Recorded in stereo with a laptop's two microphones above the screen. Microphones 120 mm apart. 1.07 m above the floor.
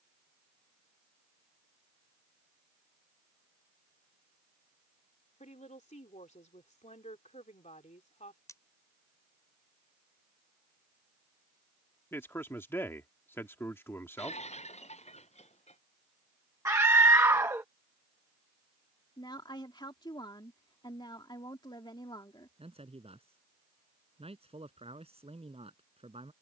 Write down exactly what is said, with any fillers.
Pretty little seahorses with slender, curving bodies. Off. It's Christmas Day, said Scrooge to himself. Now I have helped you on, and now I won't live any longer. Then said he thus, Knights full of prowess, slay me not, for by my...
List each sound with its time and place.
5.4 s a woman speaking: 80° left
8.5 s cutlery clinking: 25° left (ahead or behind)
12.1 s a man speaking: 20° left (ahead or behind)
14.2 s breaking glass: 65° left (ahead or behind)
16.6 s a scream: 25° right (ahead or behind)
19.2 s a woman speaking: 40° left (ahead or behind)
22.6 s a man speaking: 55° right (ahead or behind)